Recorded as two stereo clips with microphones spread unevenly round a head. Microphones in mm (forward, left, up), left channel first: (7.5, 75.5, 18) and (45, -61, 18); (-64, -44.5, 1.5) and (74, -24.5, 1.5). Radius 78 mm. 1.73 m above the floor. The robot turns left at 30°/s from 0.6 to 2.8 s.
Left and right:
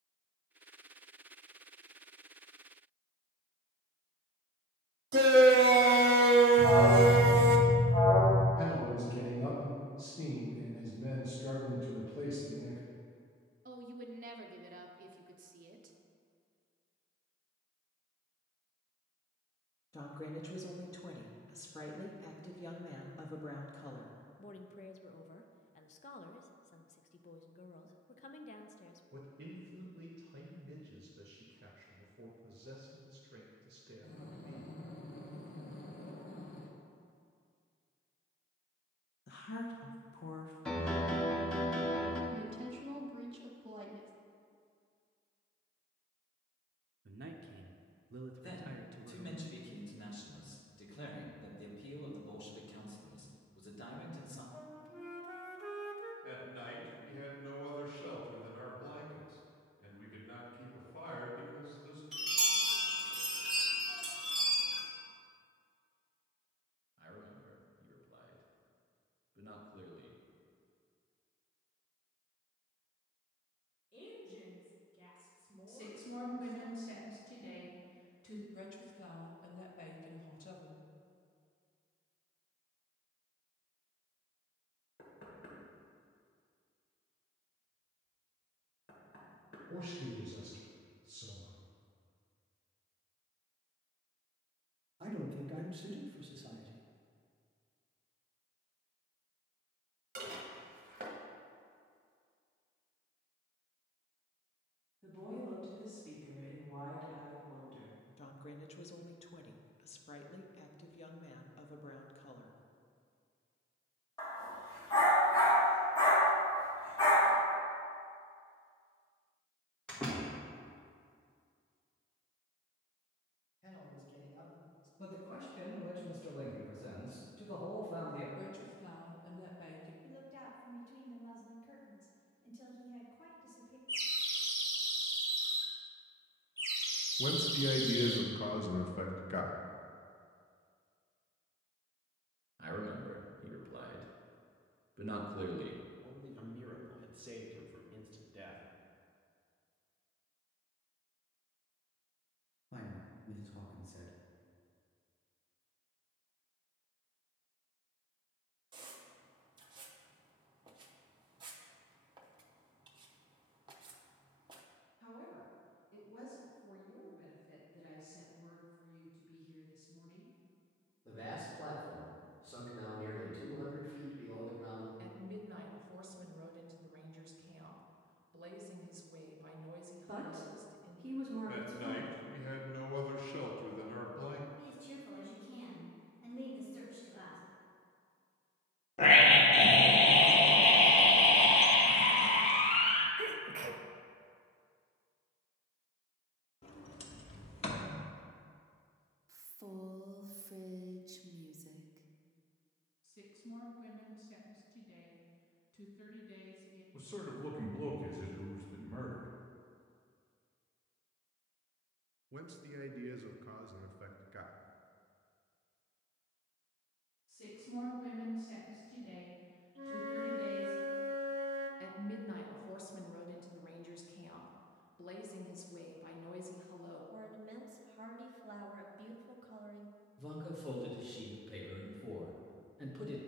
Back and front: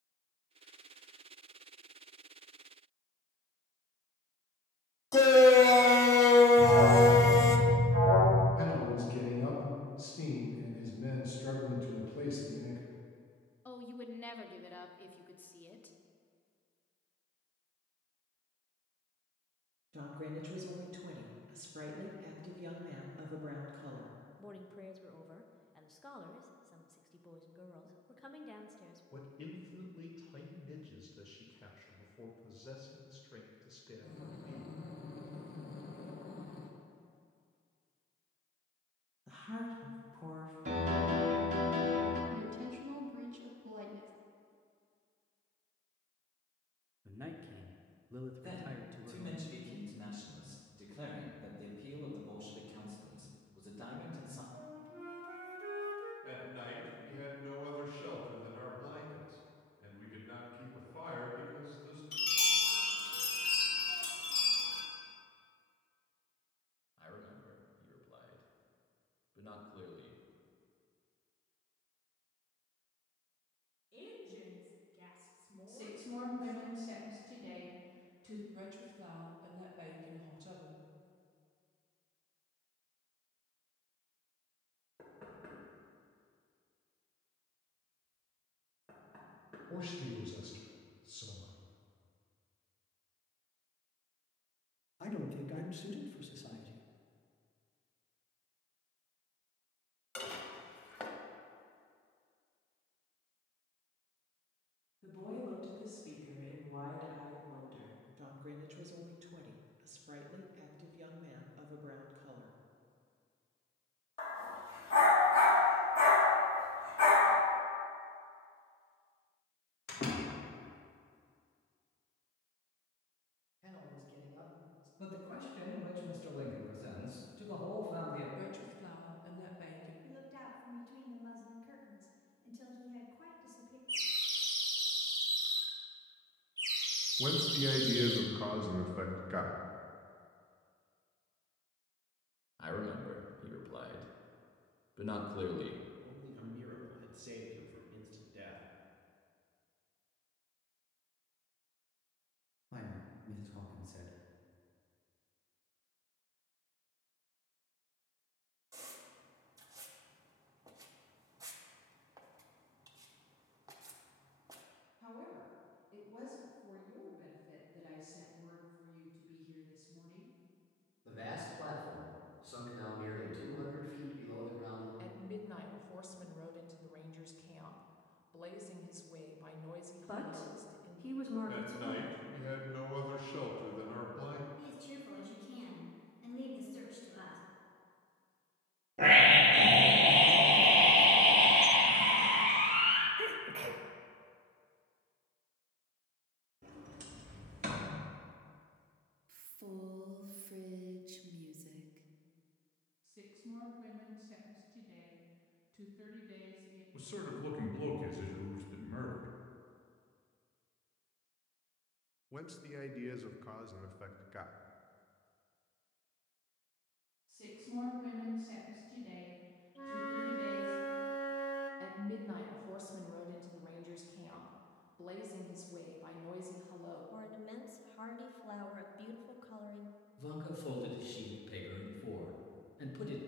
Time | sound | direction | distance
5.1 | a shout | 100° right | 1.1 m
6.6 | an alarm | 160° left | 2.5 m
8.6 | a man speaking | 175° left | 1.2 m
13.7 | a woman speaking | 95° right | 0.6 m
19.9 | a woman speaking | 40° left | 0.8 m
24.4 | a woman speaking | 100° left | 0.5 m
29.1 | a man speaking | 105° right | 0.9 m
34.0 | breathing | 150° left | 0.8 m
39.3 | a woman speaking | 95° left | 0.7 m
40.6 | a piano | 20° left | 1.0 m
42.3 | a woman speaking | 15° right | 0.9 m
47.0 | a man speaking | 70° right | 0.5 m
48.4 | a man speaking | 110° left | 1.8 m
54.5 | a flute | 15° left | 0.9 m
56.2 | a man speaking | 140° left | 2.5 m
62.1 | a chime | 165° right | 1.9 m
67.0 | a man speaking | 115° right | 1.3 m
73.9 | a woman speaking | 150° left | 3 m
75.7 | a woman speaking | 125° left | 2.5 m
78.5 | a woman speaking | 75° left | 1.4 m
85.0 | knocking | 105° left | 2.0 m
89.7 | a man speaking | 115° right | 1.4 m
95.0 | a man speaking | 135° right | 1.0 m
100.2 | dishes clattering | 100° right | 1.2 m
105.0 | a woman speaking | 175° right | 2.5 m
108.2 | a woman speaking | 60° left | 0.8 m
114.2 | a dog barking | 160° left | 1.4 m
119.9 | a door slam | 170° right | 1.8 m
123.6 | a man speaking | 150° left | 2.5 m
125.0 | a man speaking | 155° left | 1.5 m
128.4 | a woman speaking | 165° left | 0.8 m
130.0 | a woman speaking | 155° left | 2 m
133.9 | a bird | 25° right | 1.3 m
137.2 | a man speaking | 90° left | 0.7 m
142.6 | a man speaking | 115° right | 1.1 m
146.0 | a man speaking | 5° left | 1.0 m
152.7 | a man speaking | 150° left | 1.2 m
158.7 | a squeak | 40° right | 0.7 m
165.0 | a woman speaking | 130° left | 1.4 m
171.1 | a man speaking | 175° left | 2.5 m
175.0 | a woman speaking | 100° right | 1.0 m
180.1 | a woman speaking | 100° right | 0.8 m
181.5 | a man speaking | 130° left | 1.0 m
184.6 | a woman speaking | straight behind | 3 m
189.0 | a scream | 60° left | 1.1 m
193.2 | a sneeze | 40° right | 0.6 m
196.6 | a sliding door | 55° left | 0.9 m
199.3 | a woman speaking | 10° right | 0.6 m
203.0 | a woman speaking | 90° left | 2.0 m
206.9 | a man speaking | straight behind | 1.0 m
212.3 | a man speaking | 85° right | 0.6 m
217.3 | a woman speaking | 130° left | 3 m
219.8 | a flute | 90° right | 0.9 m
221.8 | a woman speaking | 120° left | 1.0 m
227.1 | a woman speaking | 125° right | 0.7 m
230.2 | a man speaking | 165° right | 1.3 m